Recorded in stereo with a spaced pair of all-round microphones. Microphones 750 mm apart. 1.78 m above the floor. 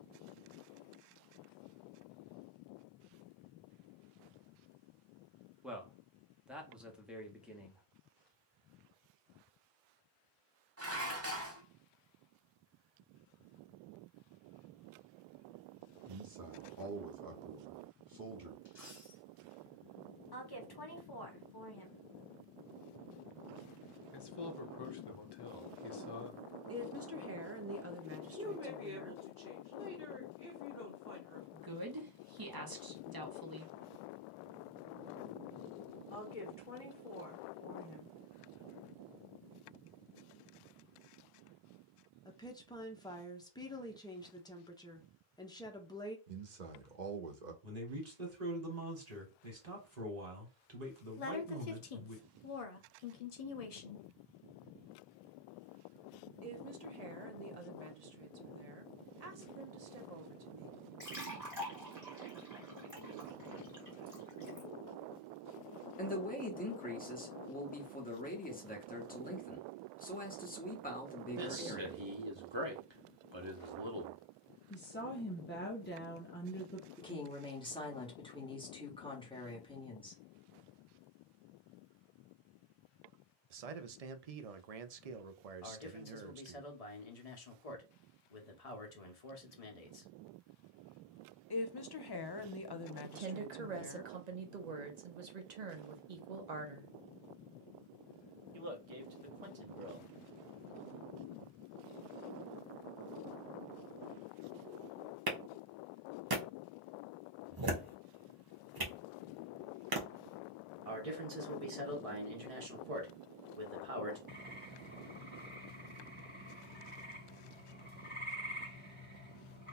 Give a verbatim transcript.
Well, that was at the very beginning. East side, always upward. Soldier. I'll give twenty-four for him. As Philip approached the hotel, he saw... Is Mister Hare and the other magistrates You may be able to change later if you don't find her. Good? He asked doubtfully. I'll give twenty-four for him. A pitch pine fire speedily changed the temperature and shed a blade... Inside, all was up. When they reached the throat of the monster, they stopped for a while to wait for the Letter right moment. Letter the fifteenth, we... Laura, in continuation. If Mister Hare and the other magistrates were there, ask them to step over to me. And the way it increases will be for the radius vector to lengthen, so as to sweep out a bigger this area. This he is great, but it is little. He saw him bow down under the... The king remained silent between these two contrary opinions. The sight of a stampede on a grand scale requires Our differences nerves will be to... settled by an international court, with the power to enforce its mandates. If Mister Hare and the other magistrates... Tender caress there... accompanied the words and was returned with equal ardor. You look, gave to the Clinton girl. Our differences will be settled by an international court, with the power to...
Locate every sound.
5.6 s a man speaking: centre (ahead or behind), 0.9 m
10.8 s dishes clattering: 20° right (ahead or behind), 0.8 m
16.1 s a man speaking: 30° right (ahead or behind), 0.7 m
18.6 s a dropped coin: 35° left (ahead or behind), 1.6 m
20.3 s a woman speaking: 30° left (ahead or behind), 1.0 m
24.1 s a man speaking: 35° left (ahead or behind), 0.6 m
26.7 s a woman speaking: 20° right (ahead or behind), 0.6 m
28.3 s a woman speaking: 5° right (ahead or behind), 1.3 m
31.5 s a woman speaking: 30° right (ahead or behind), 0.8 m
36.1 s a woman speaking: 50° left (ahead or behind), 1.0 m
42.2 s a woman speaking: 5° left (ahead or behind), 0.6 m
46.3 s a man speaking: 75° right (ahead or behind), 0.9 m
47.6 s a man speaking: 60° right (ahead or behind), 1.4 m
51.2 s a woman speaking: 55° left (ahead or behind), 0.6 m
56.4 s a woman speaking: 60° right (ahead or behind), 0.7 m
61.0 s a splash: 25° right (ahead or behind), 1.9 m
66.0 s a man speaking: 10° left (ahead or behind), 1.1 m
71.4 s a man speaking: 40° right (ahead or behind), 0.9 m
74.7 s a woman speaking: 15° left (ahead or behind), 0.5 m
77.0 s a woman speaking: 5° left (ahead or behind), 1.2 m
83.5 s a man speaking: 60° right (ahead or behind), 0.5 m
85.6 s a man speaking: 55° left (ahead or behind), 0.9 m
91.5 s a woman speaking: 35° left (ahead or behind), 0.5 m
93.0 s a woman speaking: 65° right (ahead or behind), 0.8 m
98.5 s a man speaking: 50° right (ahead or behind), 0.9 m
105.3 s a clap: 30° right (ahead or behind), 0.7 m
110.8 s a man speaking: 50° right (ahead or behind), 1.0 m
114.3 s a bird: 35° left (ahead or behind), 2 m